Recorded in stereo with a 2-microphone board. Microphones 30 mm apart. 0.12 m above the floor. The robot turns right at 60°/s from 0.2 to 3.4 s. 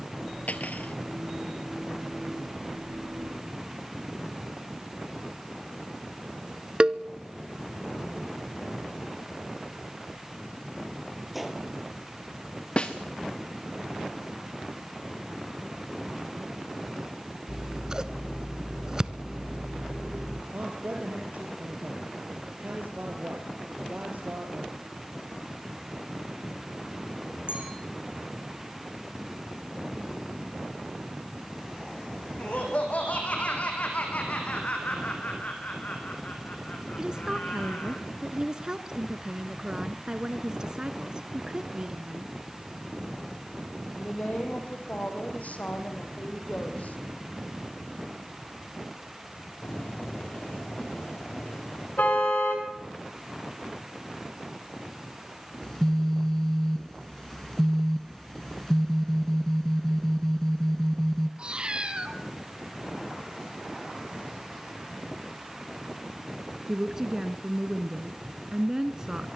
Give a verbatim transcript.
It is thought, however, that he was helped in preparing the Quran by one of his disciples who could read and write. In the name of the Father, the Son, and the Holy Ghost. He looked again from the window, and then saw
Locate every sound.
0.5 s cutlery clinking: 60° left (ahead or behind), 1.2 m; by 0.9 s 55° left (ahead or behind), 1.2 m
6.8 s a cowbell: 35° right (ahead or behind), 0.8 m
11.3 s a gunshot: 5° right (ahead or behind), 2 m
12.8 s a snare drum: 35° left (ahead or behind), 3 m
17.5 s scissors: 25° right (ahead or behind), 1.0 m
20.5 s a man speaking: 60° right (ahead or behind), 3 m
27.5 s a clink: 45° right (ahead or behind), 5 m
32.4 s laughter: 55° left (ahead or behind), 6 m
37.0 s a woman speaking: 25° right (ahead or behind), 1.3 m
44.0 s a woman speaking: 55° left (ahead or behind), 5 m
49.6 s boiling: 50° left (ahead or behind), 6.5 m
52.0 s a car horn: 65° left (ahead or behind), 9.5 m
55.6 s a phone buzzing: 20° left (ahead or behind), 1.3 m
61.4 s a cat meowing: 35° right (ahead or behind), 1.7 m
66.7 s a woman speaking: 20° right (ahead or behind), 1.4 m